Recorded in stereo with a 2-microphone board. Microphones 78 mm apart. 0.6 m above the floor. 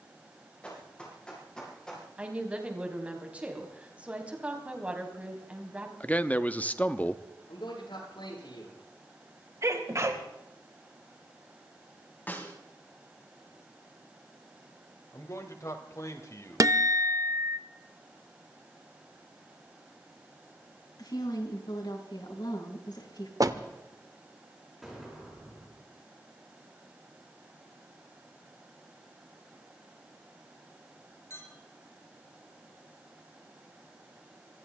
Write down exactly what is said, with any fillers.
I knew Living would remember too, so I took off my waterproof and wrapped... Again, there was a stumble. I'm going to talk plain to you. I'm going to talk plain to you. Feeling in Philadelphia alone is a deep...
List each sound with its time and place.
0.6 s running footsteps: 15° left (ahead or behind), 8 m; by 2.1 s 10° left (ahead or behind), 8 m
2.2 s a woman speaking: 15° right (ahead or behind), 3.5 m
6.0 s a man speaking: 20° left (ahead or behind), 0.8 m
7.5 s a man speaking: 75° left (ahead or behind), 10 m
9.6 s a sneeze: 40° right (ahead or behind), 3.5 m
12.3 s a snare drum: 25° left (ahead or behind), 3.5 m
15.1 s a man speaking: 40° left (ahead or behind), 2.5 m
16.6 s a guitar: 45° right (ahead or behind), 0.9 m
21.0 s a woman speaking: 65° left (ahead or behind), 5.5 m
23.4 s a door slam: 50° right (ahead or behind), 1.0 m
24.8 s an explosion: centre (ahead or behind), 8 m
31.3 s a clink: 35° left (ahead or behind), 4 m